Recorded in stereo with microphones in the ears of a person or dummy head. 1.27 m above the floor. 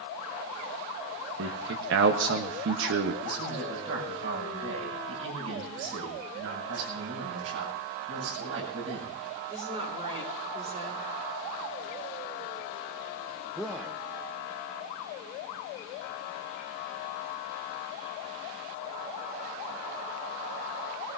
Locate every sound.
1.4 s a man speaking: 70° right (ahead or behind), 1.1 m
3.2 s a man speaking: 80° right, 8.5 m
9.5 s a woman speaking: 35° right (ahead or behind), 4 m
13.6 s a man speaking: 10° right (ahead or behind), 0.7 m